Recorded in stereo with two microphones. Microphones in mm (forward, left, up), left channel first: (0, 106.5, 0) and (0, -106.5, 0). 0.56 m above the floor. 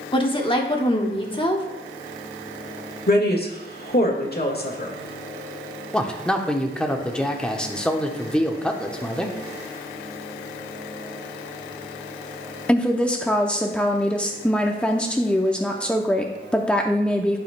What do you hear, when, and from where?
0.1 s a woman speaking: 25° left (ahead or behind), 1.1 m
3.1 s a woman speaking: 50° left (ahead or behind), 1.5 m
5.9 s a man speaking: 5° left (ahead or behind), 1.0 m
12.7 s a woman speaking: 5° left (ahead or behind), 0.6 m